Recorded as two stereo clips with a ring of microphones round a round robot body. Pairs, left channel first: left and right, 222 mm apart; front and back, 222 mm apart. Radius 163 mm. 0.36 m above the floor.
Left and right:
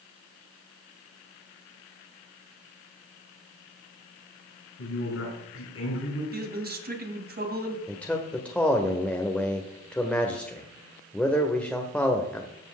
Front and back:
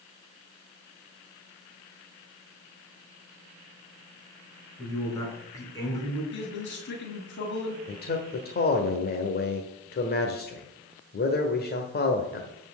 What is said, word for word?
You will not be angry with the administrating with trouble and They took the tall young man away to a magistrate, whither we shall follow him.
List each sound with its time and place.
4.8 s a man speaking: 75° left, 4.5 m
6.3 s a man speaking: 45° right, 2.5 m
7.9 s a man speaking: 10° left, 1.4 m